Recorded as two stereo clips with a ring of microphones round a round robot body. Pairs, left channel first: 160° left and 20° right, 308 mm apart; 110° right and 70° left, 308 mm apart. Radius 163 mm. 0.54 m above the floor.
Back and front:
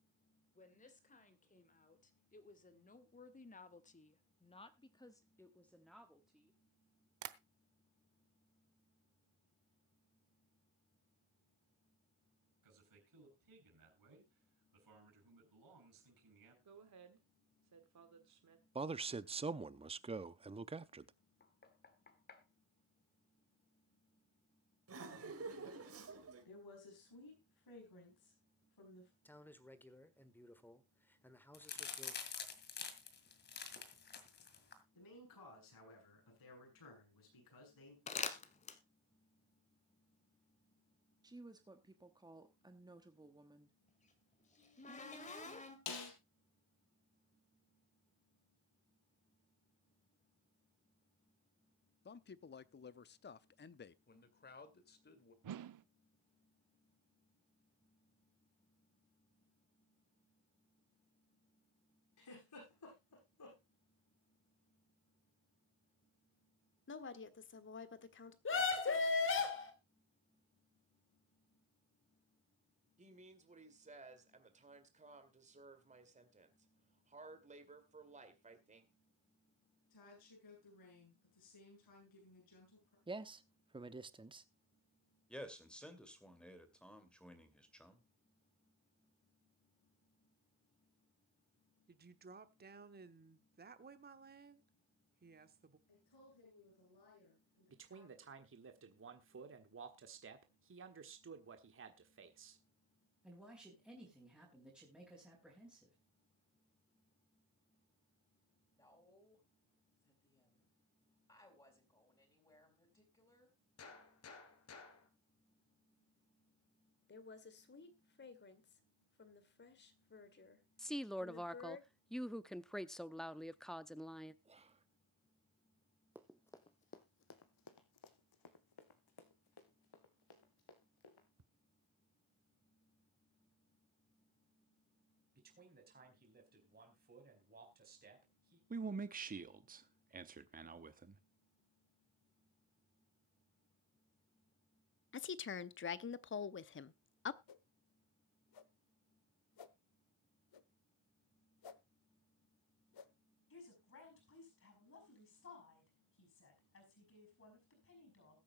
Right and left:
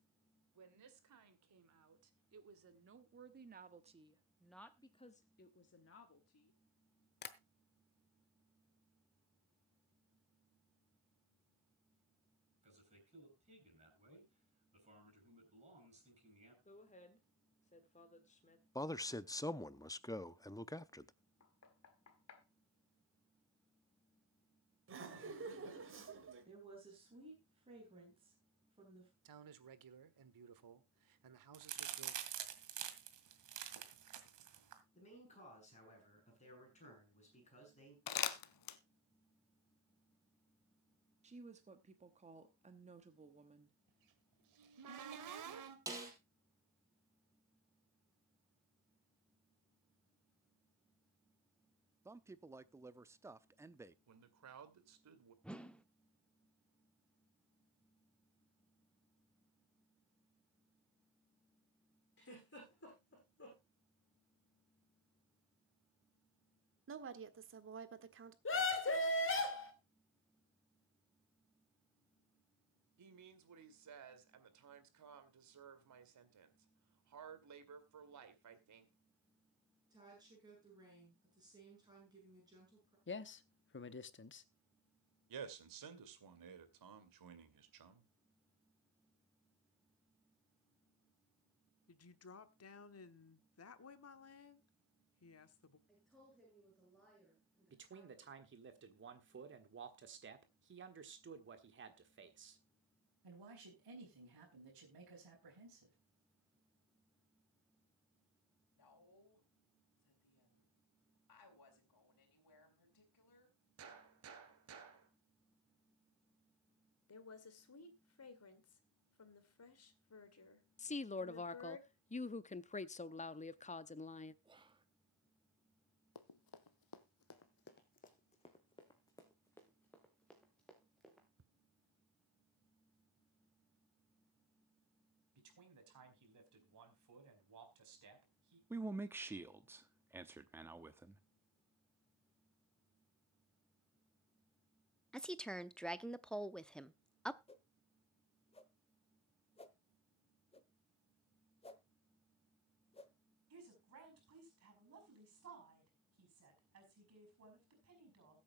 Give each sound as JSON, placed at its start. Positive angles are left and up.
{"t": 0.6, "sound": "a woman speaking", "azimuth_deg": 95, "distance_m": 3.0}
{"t": 7.2, "sound": "tapping", "azimuth_deg": -55, "distance_m": 0.9}
{"t": 12.6, "sound": "a man speaking", "azimuth_deg": 0, "distance_m": 6.0}
{"t": 16.6, "sound": "a woman speaking", "azimuth_deg": -45, "distance_m": 1.5}
{"t": 18.8, "sound": "a man speaking", "azimuth_deg": -55, "distance_m": 0.6}
{"t": 21.4, "sound": "knocking", "azimuth_deg": -145, "distance_m": 1.7}
{"t": 24.9, "sound": "laughter", "azimuth_deg": 20, "distance_m": 3.0}
{"t": 26.4, "sound": "a woman speaking", "azimuth_deg": 140, "distance_m": 4.5}
{"t": 29.2, "sound": "a man speaking", "azimuth_deg": 75, "distance_m": 1.5}
{"t": 31.5, "sound": "a crack", "azimuth_deg": 100, "distance_m": 2.0}
{"t": 35.0, "sound": "a man speaking", "azimuth_deg": 180, "distance_m": 7.5}
{"t": 38.1, "sound": "crumpling", "azimuth_deg": -135, "distance_m": 0.9}
{"t": 41.2, "sound": "a woman speaking", "azimuth_deg": 35, "distance_m": 1.3}
{"t": 43.9, "sound": "a cupboard door", "azimuth_deg": 90, "distance_m": 2.0}
{"t": 45.9, "sound": "a snare drum", "azimuth_deg": 150, "distance_m": 3.5}
{"t": 52.0, "sound": "a man speaking", "azimuth_deg": 140, "distance_m": 0.7}
{"t": 54.1, "sound": "a man speaking", "azimuth_deg": 100, "distance_m": 2.0}
{"t": 55.4, "sound": "a whoosh", "azimuth_deg": -25, "distance_m": 0.7}
{"t": 62.2, "sound": "a giggle", "azimuth_deg": -170, "distance_m": 7.0}
{"t": 66.9, "sound": "a woman speaking", "azimuth_deg": 110, "distance_m": 1.6}
{"t": 68.5, "sound": "a scream", "azimuth_deg": -155, "distance_m": 2.5}
{"t": 73.0, "sound": "a woman speaking", "azimuth_deg": 45, "distance_m": 2.5}
{"t": 79.9, "sound": "a woman speaking", "azimuth_deg": 145, "distance_m": 9.0}
{"t": 83.1, "sound": "a man speaking", "azimuth_deg": -90, "distance_m": 1.0}
{"t": 85.3, "sound": "a man speaking", "azimuth_deg": 70, "distance_m": 2.5}
{"t": 91.9, "sound": "a woman speaking", "azimuth_deg": -80, "distance_m": 1.3}
{"t": 95.9, "sound": "a woman speaking", "azimuth_deg": 160, "distance_m": 7.0}
{"t": 97.7, "sound": "a man speaking", "azimuth_deg": 20, "distance_m": 1.5}
{"t": 103.2, "sound": "a man speaking", "azimuth_deg": 65, "distance_m": 4.5}
{"t": 108.8, "sound": "a woman speaking", "azimuth_deg": -130, "distance_m": 3.5}
{"t": 113.8, "sound": "a gunshot", "azimuth_deg": 110, "distance_m": 1.8}
{"t": 117.1, "sound": "a woman speaking", "azimuth_deg": -150, "distance_m": 2.0}
{"t": 120.8, "sound": "a woman speaking", "azimuth_deg": -120, "distance_m": 0.6}
{"t": 124.4, "sound": "whispering", "azimuth_deg": 15, "distance_m": 1.1}
{"t": 126.2, "sound": "running footsteps", "azimuth_deg": -105, "distance_m": 1.1}
{"t": 131.4, "sound": "ticking", "azimuth_deg": 20, "distance_m": 1.0}
{"t": 135.3, "sound": "a man speaking", "azimuth_deg": 40, "distance_m": 4.5}
{"t": 138.7, "sound": "a man speaking", "azimuth_deg": -5, "distance_m": 0.8}
{"t": 145.1, "sound": "a woman speaking", "azimuth_deg": 160, "distance_m": 0.7}
{"t": 147.5, "sound": "a whoosh", "azimuth_deg": 175, "distance_m": 0.9}
{"t": 153.5, "sound": "a woman speaking", "azimuth_deg": 110, "distance_m": 6.0}